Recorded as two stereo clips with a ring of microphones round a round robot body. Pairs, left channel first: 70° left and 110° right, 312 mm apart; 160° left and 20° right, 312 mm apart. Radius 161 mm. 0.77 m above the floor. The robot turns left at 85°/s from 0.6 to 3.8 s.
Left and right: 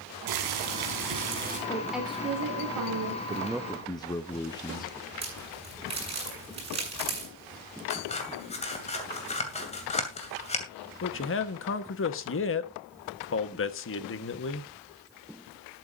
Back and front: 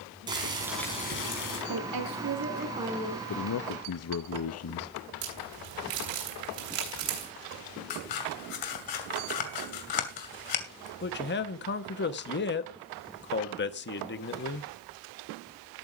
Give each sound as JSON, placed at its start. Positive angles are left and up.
{"t": 0.3, "sound": "boiling", "azimuth_deg": -100, "distance_m": 5.0}
{"t": 1.7, "sound": "a woman speaking", "azimuth_deg": -5, "distance_m": 2.5}
{"t": 3.3, "sound": "a man speaking", "azimuth_deg": -175, "distance_m": 0.6}
{"t": 5.2, "sound": "a crack", "azimuth_deg": -40, "distance_m": 8.0}
{"t": 7.9, "sound": "scissors", "azimuth_deg": 140, "distance_m": 2.5}
{"t": 11.0, "sound": "a man speaking", "azimuth_deg": 110, "distance_m": 1.1}